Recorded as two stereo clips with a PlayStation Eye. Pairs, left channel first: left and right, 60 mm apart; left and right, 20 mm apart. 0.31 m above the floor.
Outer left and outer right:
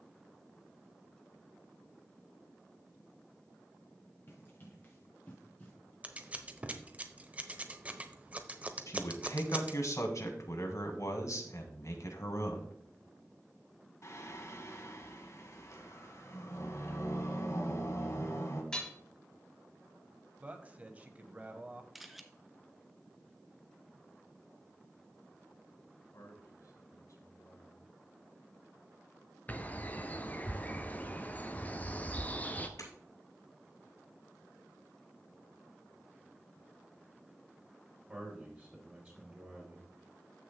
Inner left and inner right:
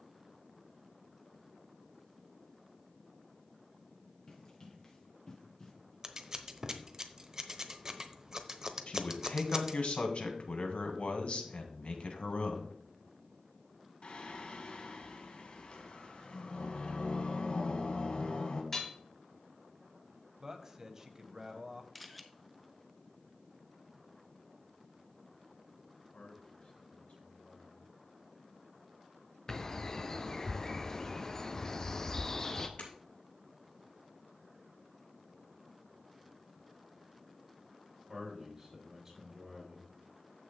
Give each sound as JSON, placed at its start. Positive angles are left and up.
{"t": 4.3, "sound": "running footsteps", "side_deg": 40, "distance_m": 3.5}
{"t": 6.0, "sound": "scissors", "side_deg": -25, "distance_m": 0.9}
{"t": 8.9, "sound": "a man speaking", "side_deg": 60, "distance_m": 1.9}
{"t": 14.0, "sound": "singing", "side_deg": 60, "distance_m": 1.9}
{"t": 18.7, "sound": "hammering", "side_deg": 10, "distance_m": 1.9}
{"t": 20.4, "sound": "a man speaking", "side_deg": -25, "distance_m": 1.3}
{"t": 21.9, "sound": "a camera shutter", "side_deg": -5, "distance_m": 0.9}
{"t": 26.1, "sound": "a man speaking", "side_deg": 70, "distance_m": 3.0}
{"t": 29.5, "sound": "a bird", "side_deg": 30, "distance_m": 0.9}
{"t": 32.8, "sound": "breaking glass", "side_deg": 85, "distance_m": 5.0}
{"t": 38.1, "sound": "a man speaking", "side_deg": -25, "distance_m": 5.5}